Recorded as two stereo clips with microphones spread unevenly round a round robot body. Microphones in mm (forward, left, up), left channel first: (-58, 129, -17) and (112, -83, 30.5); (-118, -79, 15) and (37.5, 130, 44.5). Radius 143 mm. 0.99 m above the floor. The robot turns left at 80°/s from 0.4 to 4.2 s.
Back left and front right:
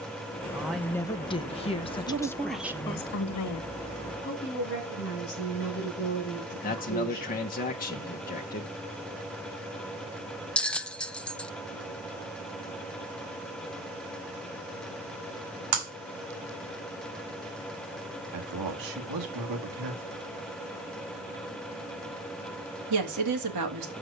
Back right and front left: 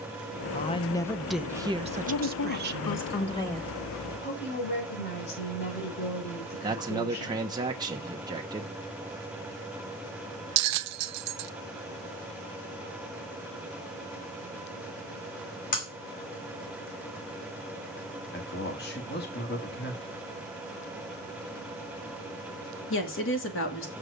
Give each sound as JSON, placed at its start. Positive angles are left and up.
{"t": 0.5, "sound": "a woman speaking", "azimuth_deg": -140, "distance_m": 0.7}
{"t": 2.1, "sound": "a woman speaking", "azimuth_deg": -95, "distance_m": 1.2}
{"t": 4.2, "sound": "a woman speaking", "azimuth_deg": -175, "distance_m": 3.5}
{"t": 6.5, "sound": "a man speaking", "azimuth_deg": 130, "distance_m": 1.0}
{"t": 10.6, "sound": "a bell", "azimuth_deg": 50, "distance_m": 0.6}
{"t": 15.7, "sound": "breaking glass", "azimuth_deg": -65, "distance_m": 2.5}
{"t": 18.3, "sound": "a man speaking", "azimuth_deg": -75, "distance_m": 2.0}
{"t": 22.9, "sound": "a woman speaking", "azimuth_deg": -85, "distance_m": 2.0}